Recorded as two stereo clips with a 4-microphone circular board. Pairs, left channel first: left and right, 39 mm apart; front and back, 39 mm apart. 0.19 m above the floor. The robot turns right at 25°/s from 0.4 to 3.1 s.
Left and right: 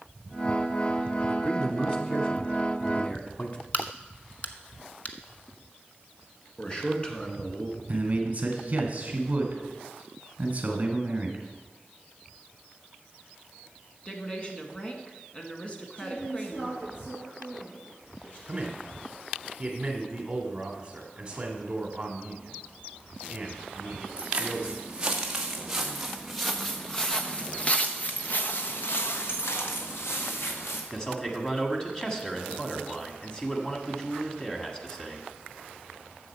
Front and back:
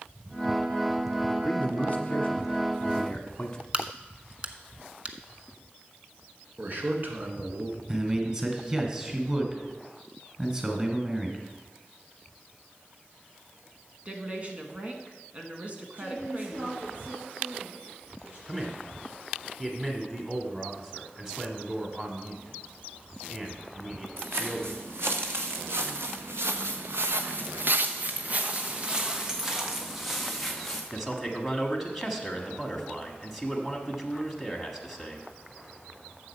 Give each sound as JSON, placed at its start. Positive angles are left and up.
{"t": 1.3, "sound": "a man speaking", "azimuth_deg": 20, "distance_m": 1.4}
{"t": 3.7, "sound": "a crack", "azimuth_deg": 120, "distance_m": 0.8}
{"t": 6.6, "sound": "a man speaking", "azimuth_deg": 150, "distance_m": 1.9}
{"t": 7.9, "sound": "a man speaking", "azimuth_deg": -115, "distance_m": 1.8}
{"t": 14.1, "sound": "a woman speaking", "azimuth_deg": 135, "distance_m": 1.6}
{"t": 15.9, "sound": "a woman speaking", "azimuth_deg": 135, "distance_m": 5.5}
{"t": 18.5, "sound": "a man speaking", "azimuth_deg": -120, "distance_m": 1.2}
{"t": 24.2, "sound": "footsteps", "azimuth_deg": -155, "distance_m": 2.5}
{"t": 30.9, "sound": "a man speaking", "azimuth_deg": 95, "distance_m": 1.3}